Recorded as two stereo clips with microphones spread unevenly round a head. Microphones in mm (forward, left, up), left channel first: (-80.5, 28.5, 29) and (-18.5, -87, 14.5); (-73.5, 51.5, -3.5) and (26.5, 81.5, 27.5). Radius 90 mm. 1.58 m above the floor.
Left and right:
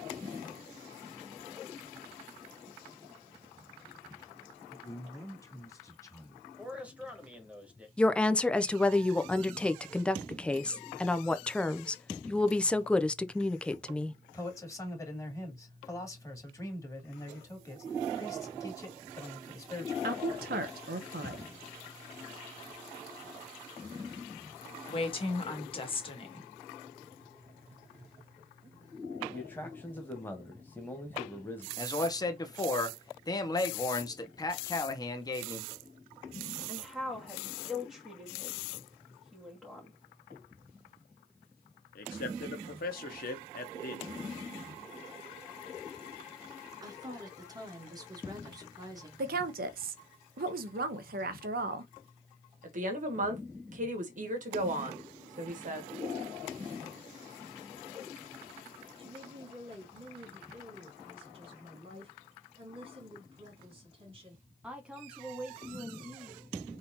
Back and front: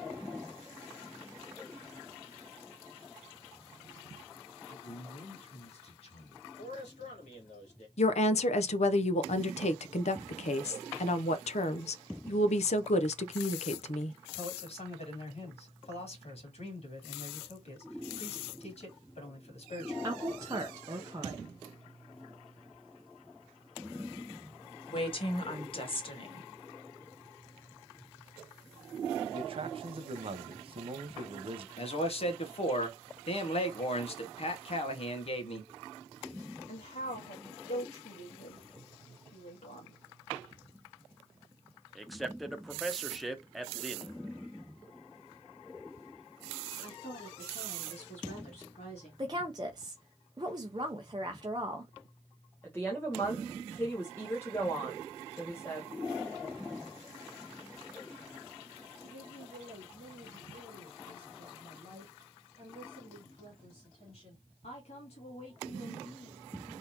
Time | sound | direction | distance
4.7 | a man speaking | 175° right | 3 m
6.6 | a man speaking | 145° right | 2.5 m
8.0 | a woman speaking | 165° right | 0.6 m
14.3 | a man speaking | 175° right | 3 m
20.0 | a woman speaking | 45° right | 0.7 m
24.9 | a woman speaking | 165° left | 2 m
29.3 | a man speaking | 40° left | 1.0 m
31.8 | a man speaking | straight behind | 1.5 m
36.7 | a woman speaking | 155° right | 2 m
42.0 | a man speaking | 110° left | 1.2 m
46.8 | a woman speaking | 120° right | 2.5 m
49.2 | a woman speaking | 50° right | 0.8 m
52.6 | a woman speaking | 80° right | 1.7 m
59.0 | a woman speaking | 105° right | 3 m
64.6 | a woman speaking | 145° right | 1.1 m